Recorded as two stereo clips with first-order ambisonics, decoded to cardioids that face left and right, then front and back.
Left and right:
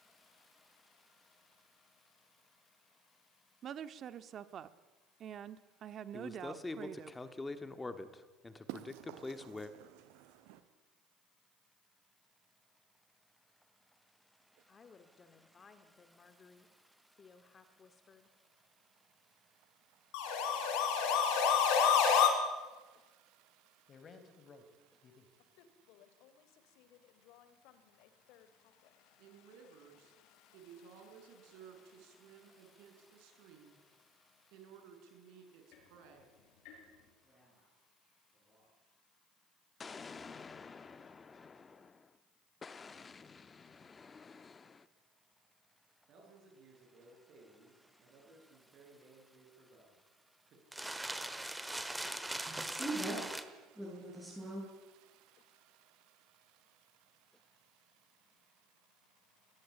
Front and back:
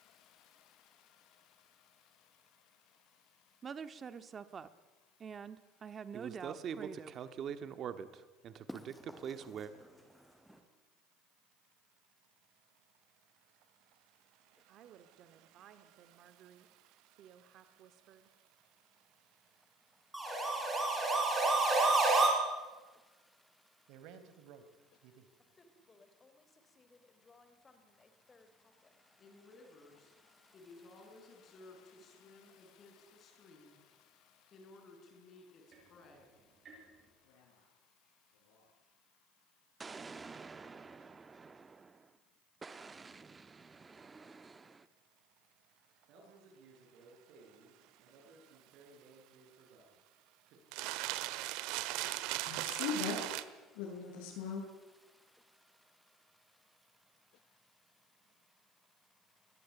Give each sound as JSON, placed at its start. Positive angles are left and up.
{"t": 3.6, "sound": "a woman speaking", "azimuth_deg": -125, "distance_m": 0.9}
{"t": 6.1, "sound": "a man speaking", "azimuth_deg": 160, "distance_m": 1.2}
{"t": 8.7, "sound": "running footsteps", "azimuth_deg": -85, "distance_m": 1.2}
{"t": 14.7, "sound": "a woman speaking", "azimuth_deg": 150, "distance_m": 1.3}
{"t": 20.1, "sound": "a siren", "azimuth_deg": 95, "distance_m": 5.0}
{"t": 23.9, "sound": "a man speaking", "azimuth_deg": 155, "distance_m": 2.5}
{"t": 25.4, "sound": "a woman speaking", "azimuth_deg": 75, "distance_m": 2.5}
{"t": 29.2, "sound": "a woman speaking", "azimuth_deg": -65, "distance_m": 6.0}
{"t": 35.7, "sound": "ticking", "azimuth_deg": 120, "distance_m": 8.0}
{"t": 37.2, "sound": "a man speaking", "azimuth_deg": 5, "distance_m": 8.0}
{"t": 39.8, "sound": "an explosion", "azimuth_deg": 130, "distance_m": 0.7}
{"t": 46.1, "sound": "a man speaking", "azimuth_deg": -140, "distance_m": 7.5}
{"t": 50.7, "sound": "crumpling", "azimuth_deg": -175, "distance_m": 1.1}
{"t": 52.5, "sound": "a woman speaking", "azimuth_deg": -5, "distance_m": 8.5}